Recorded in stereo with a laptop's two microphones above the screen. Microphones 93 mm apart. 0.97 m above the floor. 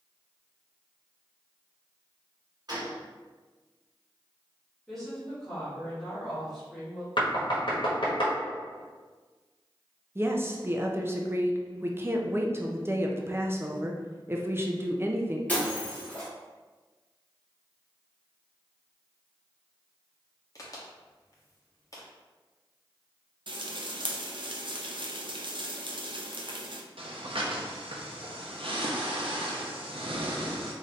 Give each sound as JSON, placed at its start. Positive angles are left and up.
{"t": 2.7, "sound": "a gunshot", "side_deg": -45, "distance_m": 1.3}
{"t": 4.9, "sound": "a woman speaking", "side_deg": 5, "distance_m": 1.4}
{"t": 7.2, "sound": "knocking", "side_deg": 65, "distance_m": 1.2}
{"t": 10.2, "sound": "a woman speaking", "side_deg": -25, "distance_m": 0.5}
{"t": 15.5, "sound": "breaking glass", "side_deg": 15, "distance_m": 1.9}
{"t": 20.6, "sound": "a crack", "side_deg": 40, "distance_m": 1.1}
{"t": 23.5, "sound": "frying", "side_deg": -60, "distance_m": 0.5}
{"t": 27.0, "sound": "breathing", "side_deg": -80, "distance_m": 0.7}